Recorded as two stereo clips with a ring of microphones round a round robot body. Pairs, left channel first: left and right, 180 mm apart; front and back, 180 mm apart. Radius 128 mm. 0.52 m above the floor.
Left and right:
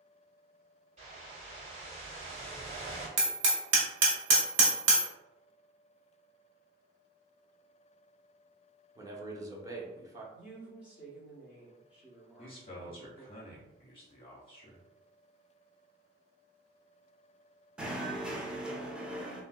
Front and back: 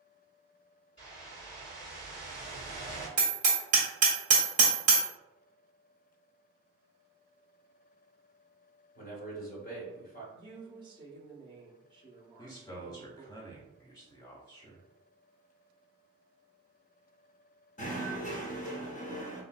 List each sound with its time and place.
1.0 s a whoosh: 55° right, 1.9 m
3.2 s hammering: 120° right, 0.7 m
8.9 s a man speaking: 25° right, 0.9 m
10.3 s a woman speaking: 165° right, 0.6 m
12.4 s a man speaking: 55° left, 0.8 m
17.8 s knocking: 5° right, 0.6 m